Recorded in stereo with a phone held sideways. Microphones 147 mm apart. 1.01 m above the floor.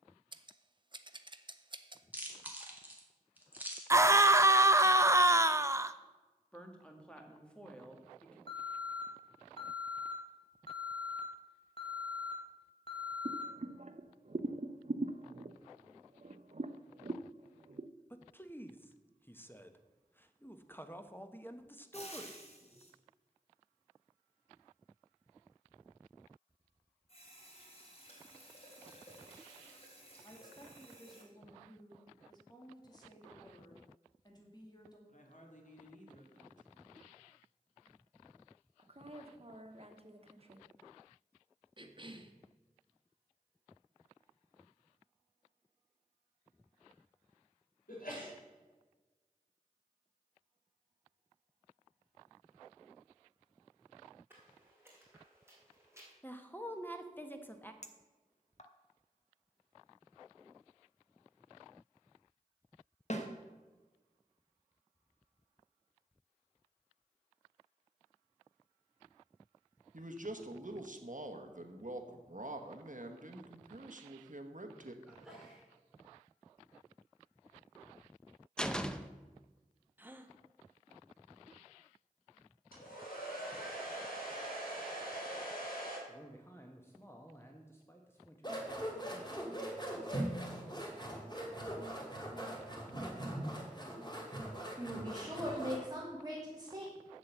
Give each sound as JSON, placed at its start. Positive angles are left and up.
{"t": 0.3, "sound": "scissors", "side_deg": -35, "distance_m": 0.6}
{"t": 2.1, "sound": "chewing", "side_deg": -10, "distance_m": 1.9}
{"t": 3.9, "sound": "a scream", "side_deg": -20, "distance_m": 0.5}
{"t": 6.5, "sound": "a woman speaking", "side_deg": 5, "distance_m": 1.7}
{"t": 8.5, "sound": "an alarm", "side_deg": 40, "distance_m": 1.6}
{"t": 13.2, "sound": "boiling", "side_deg": -50, "distance_m": 0.5}
{"t": 18.1, "sound": "a man speaking", "side_deg": 15, "distance_m": 0.8}
{"t": 21.9, "sound": "frying", "side_deg": 45, "distance_m": 1.8}
{"t": 27.1, "sound": "a running tap", "side_deg": 45, "distance_m": 3.0}
{"t": 30.2, "sound": "a woman speaking", "side_deg": 30, "distance_m": 2.5}
{"t": 35.1, "sound": "a woman speaking", "side_deg": 60, "distance_m": 2.0}
{"t": 38.8, "sound": "a woman speaking", "side_deg": -45, "distance_m": 1.3}
{"t": 41.8, "sound": "a cough", "side_deg": -35, "distance_m": 1.1}
{"t": 47.9, "sound": "a sneeze", "side_deg": 80, "distance_m": 5.0}
{"t": 54.3, "sound": "footsteps", "side_deg": -15, "distance_m": 3.5}
{"t": 56.2, "sound": "a woman speaking", "side_deg": 15, "distance_m": 1.0}
{"t": 57.8, "sound": "a clink", "side_deg": 50, "distance_m": 0.9}
{"t": 63.1, "sound": "a snare drum", "side_deg": 50, "distance_m": 1.3}
{"t": 69.9, "sound": "a man speaking", "side_deg": -65, "distance_m": 1.2}
{"t": 75.0, "sound": "a sneeze", "side_deg": 0, "distance_m": 4.0}
{"t": 78.6, "sound": "a door slam", "side_deg": 5, "distance_m": 0.6}
{"t": 80.0, "sound": "a gasp", "side_deg": -15, "distance_m": 0.7}
{"t": 82.7, "sound": "a hair dryer", "side_deg": 85, "distance_m": 6.0}
{"t": 86.1, "sound": "a man speaking", "side_deg": 15, "distance_m": 1.0}
{"t": 88.4, "sound": "scissors", "side_deg": 30, "distance_m": 2.5}
{"t": 94.8, "sound": "a woman speaking", "side_deg": -25, "distance_m": 2.0}